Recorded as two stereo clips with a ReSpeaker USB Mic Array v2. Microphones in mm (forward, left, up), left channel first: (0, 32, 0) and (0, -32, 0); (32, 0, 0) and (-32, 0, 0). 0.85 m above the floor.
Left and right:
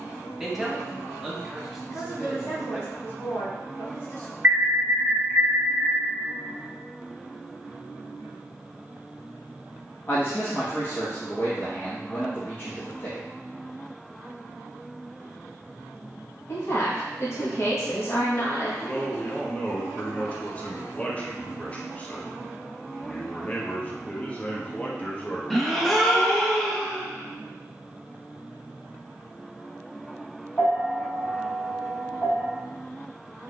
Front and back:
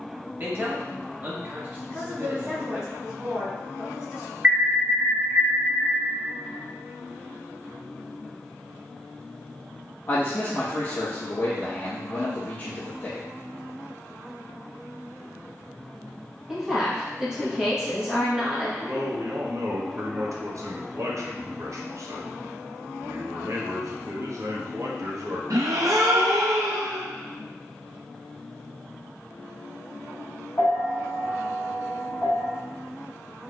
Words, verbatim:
Intel? Unconscious. Because of the resemblance to his board, but his description. I dismissed my tree search with a wave of the hand and went up the beach into the thicket. In fact, the two cases are not a thing. Well, we all know pretty much what's in the collection, Professional Seven. We were neighbors, if it isn't collectors or...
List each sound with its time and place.
0.4 s a man speaking: 165° right, 0.9 m
1.8 s a woman speaking: 120° left, 1.3 m
4.4 s an alarm: 140° right, 1.1 m
10.1 s a man speaking: 45° left, 1.3 m
16.5 s a woman speaking: 105° left, 1.1 m
18.8 s a man speaking: 155° left, 0.8 m
25.5 s a gasp: 175° left, 0.6 m
30.6 s a bell: 40° left, 1.8 m